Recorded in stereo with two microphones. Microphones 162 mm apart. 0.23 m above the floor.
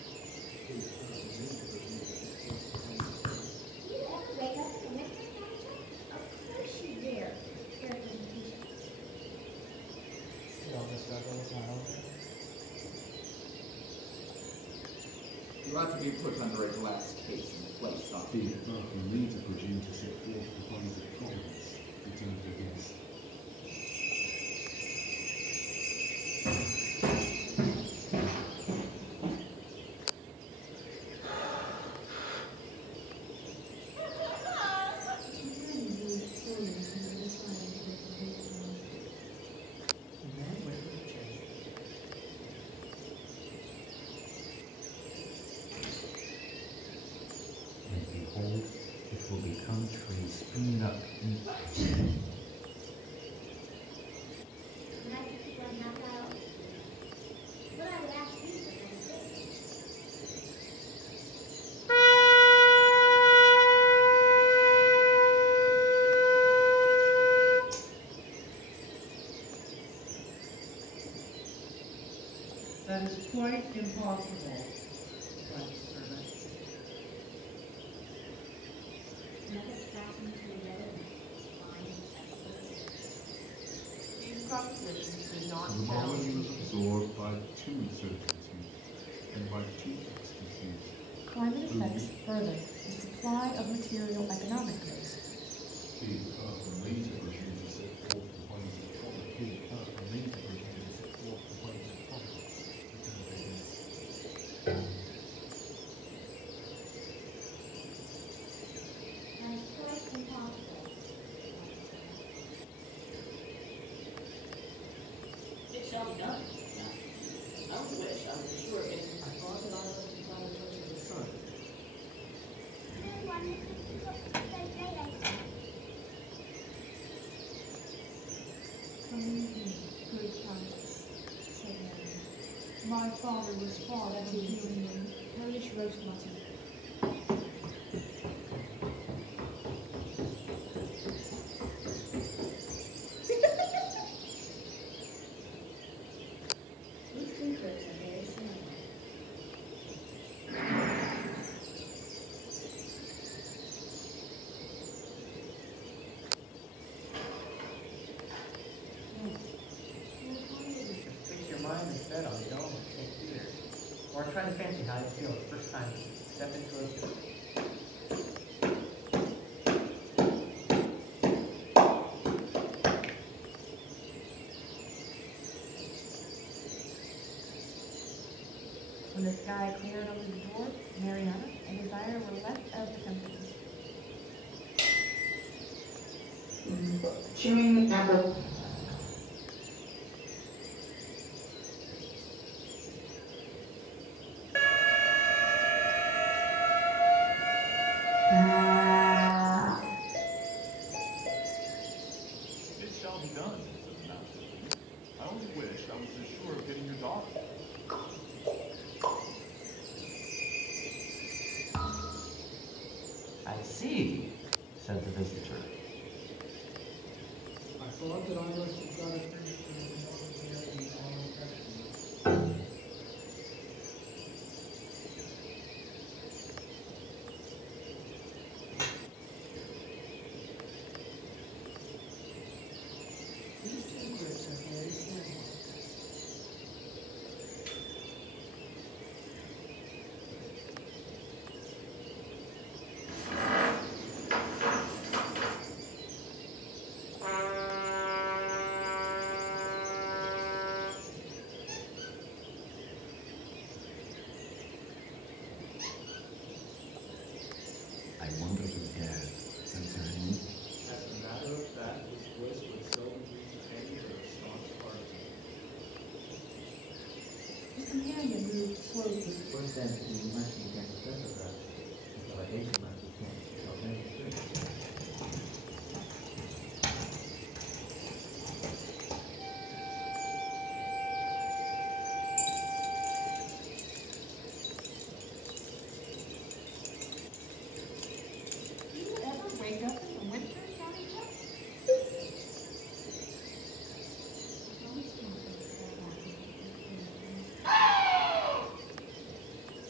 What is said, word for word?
Wake up and make her catch up. Of course you dare. Carry the pigeons. You want to struggle with my helmet? You ought to be put under a glass case and placed on. Be it far from me to presume to set forth the ways of Providence, returned the guest. It will become trees springing up in nice people are not that old. But I would ask you for benefit. That is quite impossible, replied the servant. Nuggets fastened to a bow as fine and sensible as this. These propositions did not For the moment he was absorbed by two insurgencies and by two ecstasies. Climate affects, further, the supply of material economic goods. Be it far from me to presume to set forth the ways of Providence. Be it far from me to presume to set forth the ways of Providence, returned the guest. That is quite impossible, replied the servant. It shall be done, said Master Chief. I only wish I was as sure of getting... I thought that I must be Father Touches' son. Good morning, Thursday later. Believe me, good Countess, said Mary. My father was far from feeling the Polish roast mutton. These two groups are very similar. Hmm. Well, quietly. Just fix your mind instead on the dome of Saint Peter's. Or try to fancy how you'll feel the first time you step into a... When the sky cleared over the door, Mariana and Desire were left of the company. Mm, chewing apple. It shall be done, said the Master Thief. I only wish I was as sure of getting your daughter. I see, said the visitor. I thought that I must have got a pretty good morning all impression. These two groups are very similar. I wonder who dares enter in. As a matter of fact, his voice would seldom reach any but a staunch partisan. His companion moved slowly. Worse than to be marching against Westerberg. Consolidation must be sent to tell them the truth. Do you ever wake up in the winter, Johnny Chuck? The father's captains fell back into deep gloom for the most part.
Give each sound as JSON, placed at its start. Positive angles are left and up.
{"t": 0.7, "sound": "a man speaking", "side_deg": -50, "distance_m": 3.0}
{"t": 2.5, "sound": "knocking", "side_deg": 35, "distance_m": 0.8}
{"t": 3.8, "sound": "a woman speaking", "side_deg": -70, "distance_m": 3.0}
{"t": 6.1, "sound": "a woman speaking", "side_deg": -60, "distance_m": 2.5}
{"t": 10.5, "sound": "a man speaking", "side_deg": 25, "distance_m": 1.7}
{"t": 15.7, "sound": "a man speaking", "side_deg": -40, "distance_m": 1.9}
{"t": 18.3, "sound": "a man speaking", "side_deg": 50, "distance_m": 2.0}
{"t": 23.7, "sound": "a bell", "side_deg": -55, "distance_m": 2.0}
{"t": 26.4, "sound": "footsteps", "side_deg": -85, "distance_m": 2.5}
{"t": 31.2, "sound": "breathing", "side_deg": -60, "distance_m": 3.5}
{"t": 34.0, "sound": "laughter", "side_deg": -40, "distance_m": 1.5}
{"t": 35.3, "sound": "a woman speaking", "side_deg": -65, "distance_m": 3.5}
{"t": 40.2, "sound": "a man speaking", "side_deg": -15, "distance_m": 2.5}
{"t": 45.7, "sound": "a squeak", "side_deg": -60, "distance_m": 2.5}
{"t": 47.9, "sound": "a man speaking", "side_deg": 25, "distance_m": 1.0}
{"t": 51.5, "sound": "a sneeze", "side_deg": -55, "distance_m": 2.0}
{"t": 55.0, "sound": "a woman speaking", "side_deg": -65, "distance_m": 3.5}
{"t": 61.9, "sound": "a trumpet", "side_deg": 25, "distance_m": 0.5}
{"t": 67.7, "sound": "a dropped coin", "side_deg": -55, "distance_m": 1.9}
{"t": 72.9, "sound": "a woman speaking", "side_deg": 0, "distance_m": 3.5}
{"t": 79.5, "sound": "a woman speaking", "side_deg": -70, "distance_m": 4.0}
{"t": 84.2, "sound": "a woman speaking", "side_deg": -10, "distance_m": 1.4}
{"t": 85.7, "sound": "a man speaking", "side_deg": -15, "distance_m": 1.6}
{"t": 91.3, "sound": "a woman speaking", "side_deg": 0, "distance_m": 1.2}
{"t": 96.0, "sound": "a man speaking", "side_deg": -65, "distance_m": 4.0}
{"t": 99.4, "sound": "a man speaking", "side_deg": 10, "distance_m": 1.2}
{"t": 104.7, "sound": "a piano", "side_deg": 80, "distance_m": 0.8}
{"t": 109.4, "sound": "a woman speaking", "side_deg": -45, "distance_m": 3.0}
{"t": 115.7, "sound": "a man speaking", "side_deg": -50, "distance_m": 3.0}
{"t": 119.2, "sound": "a man speaking", "side_deg": 0, "distance_m": 2.0}
{"t": 122.9, "sound": "a child speaking", "side_deg": 15, "distance_m": 0.6}
{"t": 129.1, "sound": "a woman speaking", "side_deg": -40, "distance_m": 1.3}
{"t": 134.1, "sound": "a woman speaking", "side_deg": -50, "distance_m": 1.9}
{"t": 137.0, "sound": "running footsteps", "side_deg": -15, "distance_m": 0.9}
{"t": 143.3, "sound": "a giggle", "side_deg": 60, "distance_m": 0.6}
{"t": 147.1, "sound": "a woman speaking", "side_deg": -75, "distance_m": 3.5}
{"t": 150.5, "sound": "a whoosh", "side_deg": -80, "distance_m": 1.0}
{"t": 157.1, "sound": "a rattle", "side_deg": -50, "distance_m": 1.9}
{"t": 159.1, "sound": "a woman speaking", "side_deg": -40, "distance_m": 2.0}
{"t": 161.1, "sound": "a man speaking", "side_deg": 10, "distance_m": 1.4}
{"t": 167.0, "sound": "a clap", "side_deg": -80, "distance_m": 4.0}
{"t": 173.0, "sound": "a finger snap", "side_deg": -5, "distance_m": 1.0}
{"t": 179.1, "sound": "a woman speaking", "side_deg": 10, "distance_m": 1.3}
{"t": 184.8, "sound": "a bell", "side_deg": -25, "distance_m": 3.0}
{"t": 186.7, "sound": "chewing", "side_deg": -85, "distance_m": 4.0}
{"t": 188.3, "sound": "a sliding door", "side_deg": -20, "distance_m": 1.0}
{"t": 194.6, "sound": "an alarm", "side_deg": 15, "distance_m": 0.8}
{"t": 198.3, "sound": "frying", "side_deg": -70, "distance_m": 4.5}
{"t": 199.8, "sound": "a chime", "side_deg": -70, "distance_m": 1.6}
{"t": 202.8, "sound": "a man speaking", "side_deg": -20, "distance_m": 1.0}
{"t": 207.3, "sound": "ticking", "side_deg": -15, "distance_m": 3.5}
{"t": 210.0, "sound": "a bell", "side_deg": -80, "distance_m": 3.0}
{"t": 211.7, "sound": "a thud", "side_deg": 0, "distance_m": 0.7}
{"t": 213.4, "sound": "a woman speaking", "side_deg": 5, "distance_m": 1.5}
{"t": 217.8, "sound": "a man speaking", "side_deg": 0, "distance_m": 1.9}
{"t": 219.3, "sound": "a man speaking", "side_deg": -50, "distance_m": 4.0}
{"t": 222.2, "sound": "a piano", "side_deg": 15, "distance_m": 1.0}
{"t": 228.7, "sound": "dripping", "side_deg": 20, "distance_m": 1.4}
{"t": 233.6, "sound": "a woman speaking", "side_deg": 35, "distance_m": 1.2}
{"t": 237.7, "sound": "a microwave", "side_deg": -5, "distance_m": 3.5}
{"t": 243.1, "sound": "a crack", "side_deg": -60, "distance_m": 2.5}
{"t": 247.2, "sound": "a trumpet", "side_deg": -40, "distance_m": 2.5}
{"t": 251.7, "sound": "a squeak", "side_deg": -75, "distance_m": 2.5}
{"t": 258.2, "sound": "a man speaking", "side_deg": -10, "distance_m": 1.0}
{"t": 260.9, "sound": "a man speaking", "side_deg": -25, "distance_m": 2.5}
{"t": 267.8, "sound": "a woman speaking", "side_deg": -5, "distance_m": 1.3}
{"t": 269.2, "sound": "a man speaking", "side_deg": -30, "distance_m": 1.9}
{"t": 274.3, "sound": "typing on a keyboard", "side_deg": 25, "distance_m": 1.7}
{"t": 279.4, "sound": "a flute", "side_deg": -75, "distance_m": 1.8}
{"t": 282.4, "sound": "keys jangling", "side_deg": 15, "distance_m": 0.7}
{"t": 288.9, "sound": "a woman speaking", "side_deg": 10, "distance_m": 1.5}
{"t": 291.9, "sound": "a cowbell", "side_deg": 20, "distance_m": 1.1}
{"t": 294.7, "sound": "a woman speaking", "side_deg": -75, "distance_m": 4.0}
{"t": 297.6, "sound": "a scream", "side_deg": -70, "distance_m": 4.0}